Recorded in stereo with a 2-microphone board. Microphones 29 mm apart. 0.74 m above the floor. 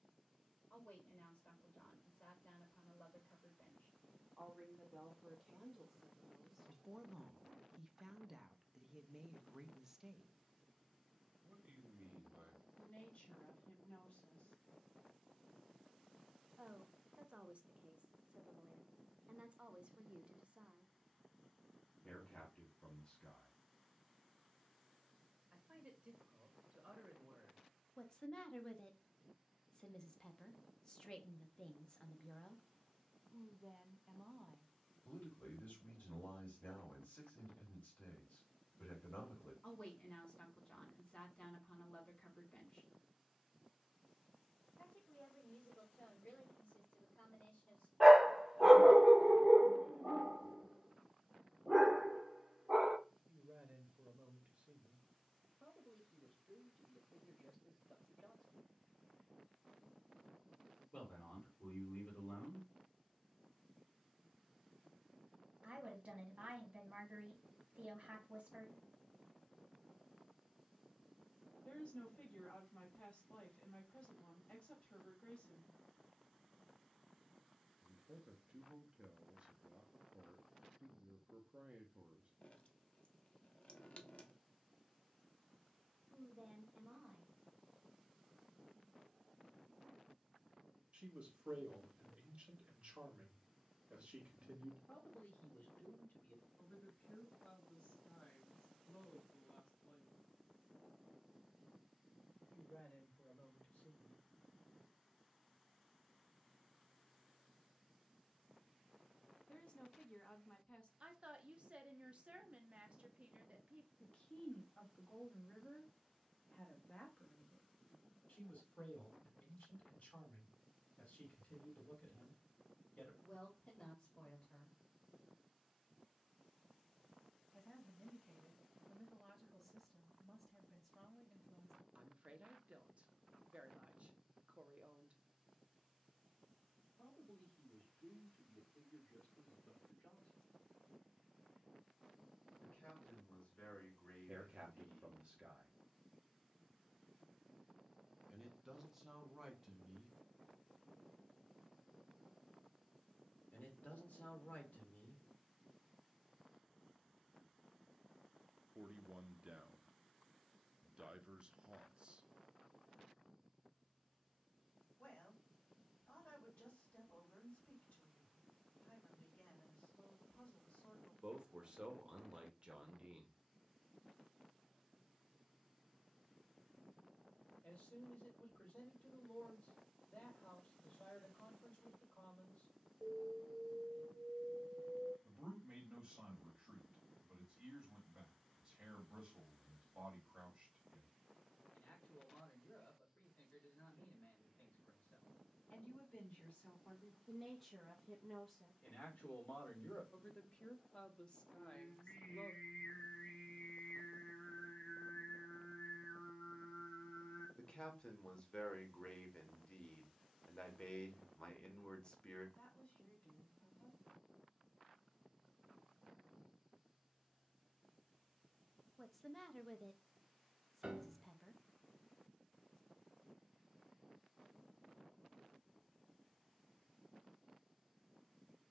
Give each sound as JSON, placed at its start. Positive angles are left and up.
{"t": 0.7, "sound": "a woman speaking", "side_deg": 70, "distance_m": 3.0}
{"t": 4.4, "sound": "a woman speaking", "side_deg": -5, "distance_m": 0.9}
{"t": 6.6, "sound": "a woman speaking", "side_deg": -15, "distance_m": 0.5}
{"t": 11.4, "sound": "a man speaking", "side_deg": -65, "distance_m": 1.3}
{"t": 12.8, "sound": "a woman speaking", "side_deg": 55, "distance_m": 3.0}
{"t": 16.6, "sound": "a woman speaking", "side_deg": -45, "distance_m": 0.6}
{"t": 22.0, "sound": "a man speaking", "side_deg": 25, "distance_m": 1.3}
{"t": 25.5, "sound": "a man speaking", "side_deg": -45, "distance_m": 1.4}
{"t": 28.0, "sound": "a woman speaking", "side_deg": 30, "distance_m": 0.7}
{"t": 33.3, "sound": "a woman speaking", "side_deg": 0, "distance_m": 0.6}
{"t": 35.0, "sound": "a man speaking", "side_deg": 65, "distance_m": 1.7}
{"t": 39.6, "sound": "a woman speaking", "side_deg": 40, "distance_m": 1.9}
{"t": 44.8, "sound": "a woman speaking", "side_deg": 70, "distance_m": 2.5}
{"t": 48.0, "sound": "a dog barking", "side_deg": -20, "distance_m": 0.5}
{"t": 53.3, "sound": "a man speaking", "side_deg": -40, "distance_m": 0.7}
{"t": 55.6, "sound": "a man speaking", "side_deg": 20, "distance_m": 0.9}
{"t": 60.9, "sound": "a man speaking", "side_deg": 45, "distance_m": 3.0}
{"t": 65.6, "sound": "a woman speaking", "side_deg": -50, "distance_m": 1.3}
{"t": 71.7, "sound": "a woman speaking", "side_deg": 55, "distance_m": 2.5}
{"t": 77.8, "sound": "a man speaking", "side_deg": -35, "distance_m": 0.6}
{"t": 82.4, "sound": "dripping", "side_deg": 50, "distance_m": 0.6}
{"t": 86.1, "sound": "a woman speaking", "side_deg": -25, "distance_m": 1.7}
{"t": 90.9, "sound": "a man speaking", "side_deg": -50, "distance_m": 1.8}
{"t": 94.9, "sound": "a man speaking", "side_deg": 65, "distance_m": 1.5}
{"t": 96.6, "sound": "a woman speaking", "side_deg": 80, "distance_m": 3.5}
{"t": 102.5, "sound": "a man speaking", "side_deg": 65, "distance_m": 2.5}
{"t": 109.5, "sound": "a woman speaking", "side_deg": 40, "distance_m": 0.8}
{"t": 111.0, "sound": "a woman speaking", "side_deg": -45, "distance_m": 0.8}
{"t": 114.0, "sound": "a woman speaking", "side_deg": 45, "distance_m": 1.2}
{"t": 118.3, "sound": "a man speaking", "side_deg": 70, "distance_m": 3.5}
{"t": 123.2, "sound": "a woman speaking", "side_deg": 40, "distance_m": 1.1}
{"t": 127.5, "sound": "a woman speaking", "side_deg": 5, "distance_m": 1.3}
{"t": 131.9, "sound": "a woman speaking", "side_deg": -45, "distance_m": 0.7}
{"t": 137.0, "sound": "a man speaking", "side_deg": 65, "distance_m": 3.0}
{"t": 142.6, "sound": "a man speaking", "side_deg": 55, "distance_m": 3.0}
{"t": 144.3, "sound": "a man speaking", "side_deg": -45, "distance_m": 0.9}
{"t": 148.3, "sound": "a man speaking", "side_deg": -10, "distance_m": 1.1}
{"t": 153.5, "sound": "a man speaking", "side_deg": 65, "distance_m": 1.4}
{"t": 158.8, "sound": "a man speaking", "side_deg": -35, "distance_m": 0.5}
{"t": 165.0, "sound": "a woman speaking", "side_deg": 75, "distance_m": 3.0}
{"t": 171.2, "sound": "a man speaking", "side_deg": -35, "distance_m": 0.9}
{"t": 177.6, "sound": "a man speaking", "side_deg": 65, "distance_m": 2.5}
{"t": 183.0, "sound": "an alarm", "side_deg": -40, "distance_m": 0.8}
{"t": 185.2, "sound": "a man speaking", "side_deg": -20, "distance_m": 1.7}
{"t": 191.7, "sound": "a man speaking", "side_deg": 80, "distance_m": 2.5}
{"t": 195.7, "sound": "a woman speaking", "side_deg": 60, "distance_m": 2.5}
{"t": 197.3, "sound": "a woman speaking", "side_deg": -5, "distance_m": 0.6}
{"t": 198.8, "sound": "a man speaking", "side_deg": 70, "distance_m": 2.5}
{"t": 200.1, "sound": "a woman speaking", "side_deg": 35, "distance_m": 0.7}
{"t": 201.5, "sound": "singing", "side_deg": 45, "distance_m": 1.8}
{"t": 207.6, "sound": "a man speaking", "side_deg": 35, "distance_m": 0.9}
{"t": 212.6, "sound": "a woman speaking", "side_deg": 55, "distance_m": 2.5}
{"t": 219.0, "sound": "a woman speaking", "side_deg": 5, "distance_m": 0.6}
{"t": 220.8, "sound": "a piano", "side_deg": -40, "distance_m": 0.6}